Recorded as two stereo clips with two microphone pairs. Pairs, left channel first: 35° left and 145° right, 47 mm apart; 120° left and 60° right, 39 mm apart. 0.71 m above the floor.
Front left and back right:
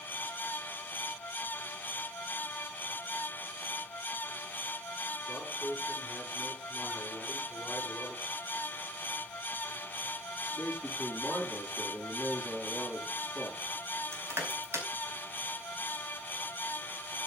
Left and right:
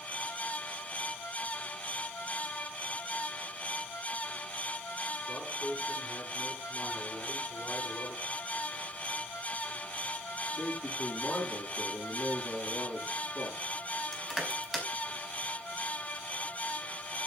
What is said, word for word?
Scott Thurston had no smile, letting collide a lot of space between my backyard and the nose are a lot of spots.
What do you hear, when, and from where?
5.3 s a man speaking: 135° left, 8.5 m
10.4 s a man speaking: 145° left, 9 m
14.1 s crushing: 160° right, 4.5 m